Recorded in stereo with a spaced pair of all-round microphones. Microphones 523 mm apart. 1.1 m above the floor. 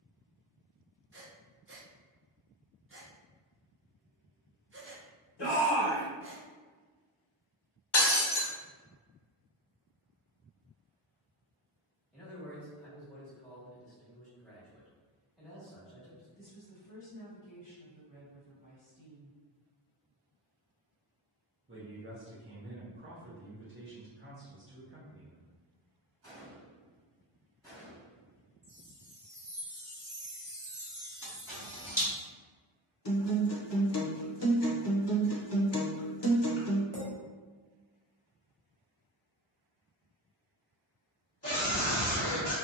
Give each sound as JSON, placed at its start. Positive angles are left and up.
{"t": 1.1, "sound": "breathing", "side_deg": -25, "distance_m": 0.5}
{"t": 5.4, "sound": "a shout", "side_deg": 55, "distance_m": 0.8}
{"t": 7.9, "sound": "breaking glass", "side_deg": 50, "distance_m": 0.6}
{"t": 12.1, "sound": "a man speaking", "side_deg": 0, "distance_m": 1.3}
{"t": 16.4, "sound": "a woman speaking", "side_deg": 40, "distance_m": 0.9}
{"t": 21.7, "sound": "a man speaking", "side_deg": -25, "distance_m": 0.7}
{"t": 26.2, "sound": "a gunshot", "side_deg": 5, "distance_m": 1.2}
{"t": 28.6, "sound": "a chime", "side_deg": -40, "distance_m": 1.0}
{"t": 31.2, "sound": "a camera shutter", "side_deg": -5, "distance_m": 0.9}
{"t": 33.0, "sound": "a guitar", "side_deg": 50, "distance_m": 0.7}
{"t": 36.9, "sound": "a clink", "side_deg": -75, "distance_m": 0.8}
{"t": 41.4, "sound": "a scream", "side_deg": 40, "distance_m": 0.8}